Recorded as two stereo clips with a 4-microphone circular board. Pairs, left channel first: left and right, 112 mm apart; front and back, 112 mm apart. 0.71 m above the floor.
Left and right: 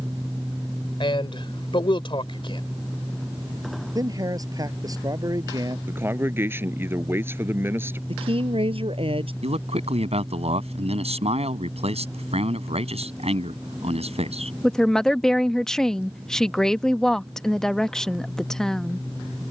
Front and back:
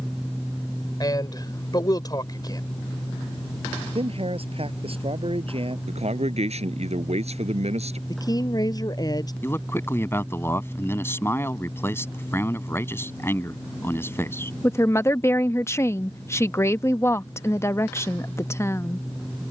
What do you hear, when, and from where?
1.0 s a man speaking: 50° left
4.0 s a man speaking: 145° right
5.9 s a man speaking: 160° right
8.1 s a woman speaking: 55° right
9.4 s a man speaking: 70° right
14.6 s a woman speaking: 10° left